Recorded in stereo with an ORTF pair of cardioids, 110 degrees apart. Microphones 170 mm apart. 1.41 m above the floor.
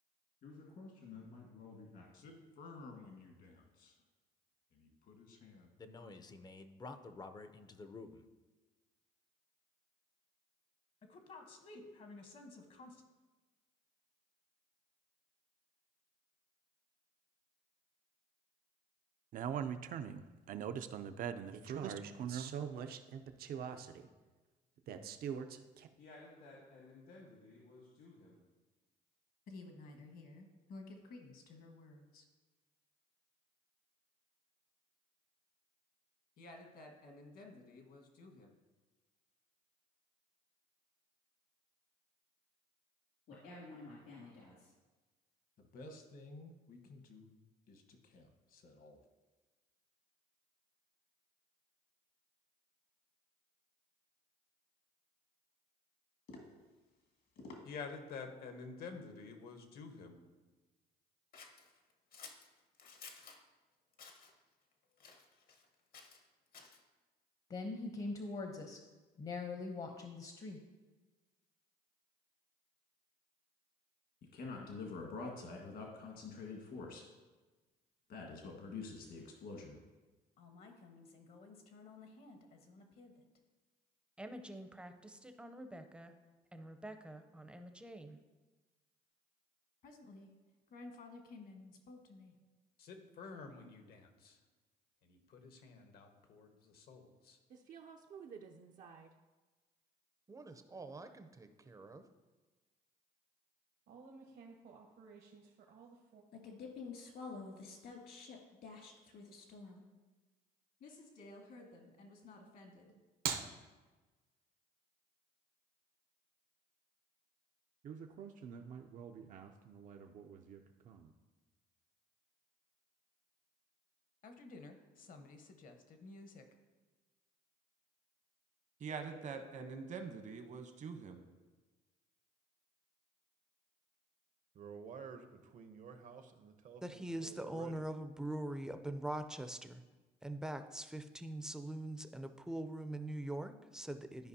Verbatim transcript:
Here's a question that might well be asked. Sit firm when you dance. And he put his hand... The noise he made brought the robber into the room. I could not sleep, having a sense of constant... Now on returning, I noticed on the bed in the he furthest corner so much impetuosity that Stewart's kept... Yet that an indemnity was due him. But he would neither hear nor give credence to her words. He added that an indemnity was due him. What everyone in my family does. The best thing we can do is to camp, said Alden. He added that an indemnity was due him. Then he came towards us, narrowly watching the stream. You cannot deliver a broadside without concentrated force. That is what produces the explosion. All my comings and goings turn on the hand as on a pivot. Emma Jane practiced it on Rebecca, and Rebecca on Emma Jane. Presently, Grandfather came in and spoke to me. Sit firm when you dance. And he put his hand out towards the soles. Just feel how smooth it is inside. One is all I can take care of. All the mechanical operations for all the four... Like a dipping swallow, the stout ship dashed through the storm. Missus Dale heard them and was not offended. Here's a question that might well be asked in the light of what was yet to come. After dinner, somebody suggested music. He added that an indemnity was due him. There are wires between your house and the telephone. That he is the owner of a brewery up in Rochester and backs fifteen saloons and a pool room in New York, said the idiot.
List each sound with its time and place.
0.4 s a man speaking: 65° left, 1.9 m
2.1 s a man speaking: 60° left, 1.6 m
5.8 s a man speaking: 25° left, 0.5 m
11.0 s a woman speaking: 50° left, 1.1 m
19.3 s a man speaking: 55° right, 0.5 m
21.5 s a man speaking: 65° right, 0.7 m
26.0 s a man speaking: 70° left, 1.6 m
29.5 s a woman speaking: 60° left, 1.5 m
36.4 s a man speaking: 65° left, 1.7 m
43.3 s a woman speaking: 70° left, 2.5 m
45.6 s a man speaking: 60° left, 1.2 m
56.3 s tapping: 70° left, 1.9 m
57.6 s a man speaking: 65° left, 1.1 m
61.3 s scissors: 55° left, 1.1 m
67.5 s a woman speaking: 35° left, 0.8 m
74.2 s a man speaking: 60° left, 1.6 m
80.4 s a woman speaking: 65° left, 1.2 m
84.2 s a woman speaking: 5° right, 0.6 m
89.8 s a woman speaking: 55° left, 1.3 m
92.8 s a man speaking: 70° left, 1.2 m
97.5 s a woman speaking: 50° right, 0.6 m
100.3 s a man speaking: 20° right, 0.6 m
103.9 s a woman speaking: 65° right, 1.0 m
106.3 s a woman speaking: 70° left, 2.5 m
110.8 s a woman speaking: 65° left, 1.8 m
113.2 s a clap: 70° right, 0.9 m
117.8 s a man speaking: 50° right, 0.5 m
124.2 s a woman speaking: 55° left, 1.0 m
128.8 s a man speaking: 45° right, 0.9 m
134.6 s a man speaking: 55° right, 0.8 m
136.8 s a woman speaking: 5° right, 0.5 m